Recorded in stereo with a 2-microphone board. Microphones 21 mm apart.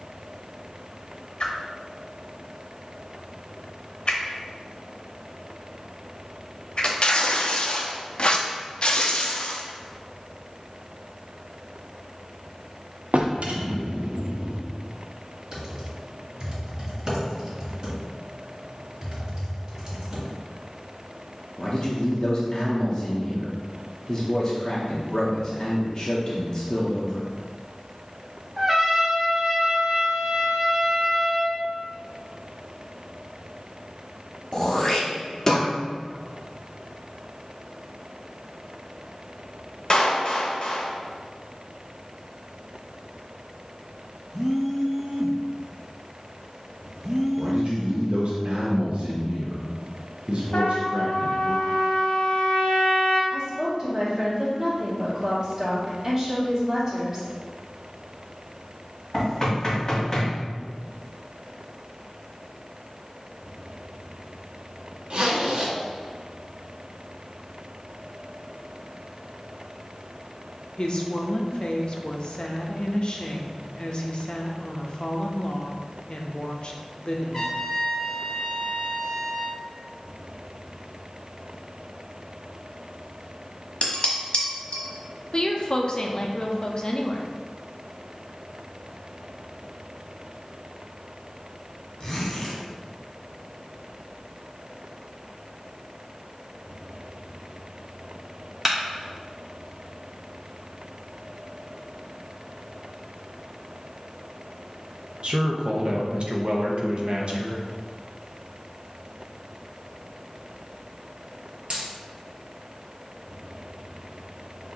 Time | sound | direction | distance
1.4 | a whoosh | 40° left (ahead or behind) | 1.1 m
7.0 | tearing paper | 50° left (ahead or behind) | 0.5 m
13.1 | a drawer | 80° right | 0.6 m
15.5 | typing on a keyboard | 35° right (ahead or behind) | 2 m
21.6 | a man speaking | 35° left (ahead or behind) | 0.7 m
28.6 | a trumpet | 20° right (ahead or behind) | 0.8 m
34.5 | throat clearing | 25° left (ahead or behind) | 0.9 m
39.9 | a clap | 50° left (ahead or behind) | 0.9 m
44.3 | a phone buzzing | 10° right (ahead or behind) | 1.6 m
47.4 | a man speaking | 65° right (ahead or behind) | 0.6 m
50.5 | a trumpet | 80° left | 0.9 m
53.3 | a woman speaking | 25° right (ahead or behind) | 1.9 m
59.1 | knocking | 30° left (ahead or behind) | 1.6 m
65.1 | a zipper | 60° right (ahead or behind) | 1.1 m
70.8 | a woman speaking | 50° left (ahead or behind) | 0.7 m
77.3 | a trumpet | 35° left (ahead or behind) | 1.4 m
83.8 | dishes clattering | 50° left (ahead or behind) | 1.1 m
85.3 | a woman speaking | 40° left (ahead or behind) | 0.6 m
92.0 | a zipper | 30° left (ahead or behind) | 1.6 m
98.7 | a clap | 10° right (ahead or behind) | 1.1 m
105.2 | a man speaking | 50° right (ahead or behind) | 0.8 m
111.7 | a dropped coin | 50° right (ahead or behind) | 1.6 m